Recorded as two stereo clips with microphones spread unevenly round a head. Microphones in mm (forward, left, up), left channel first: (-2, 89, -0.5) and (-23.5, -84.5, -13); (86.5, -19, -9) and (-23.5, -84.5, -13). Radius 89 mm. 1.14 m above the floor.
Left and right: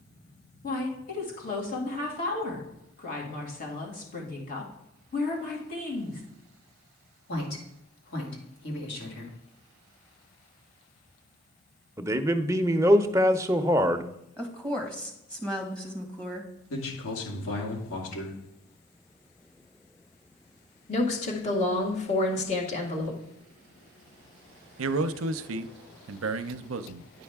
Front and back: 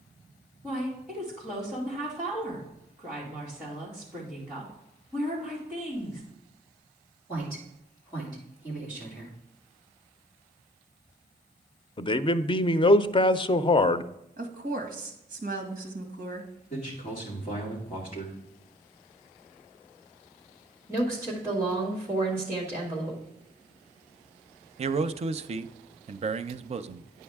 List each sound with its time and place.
0.6 s a woman speaking: 125° left, 2.5 m
7.3 s a woman speaking: 100° left, 2.5 m
12.0 s a man speaking: 25° right, 0.5 m
14.4 s a woman speaking: 170° left, 1.6 m
16.7 s a man speaking: 95° left, 2.5 m
20.9 s a woman speaking: 135° left, 2 m
24.8 s a man speaking: 105° right, 0.5 m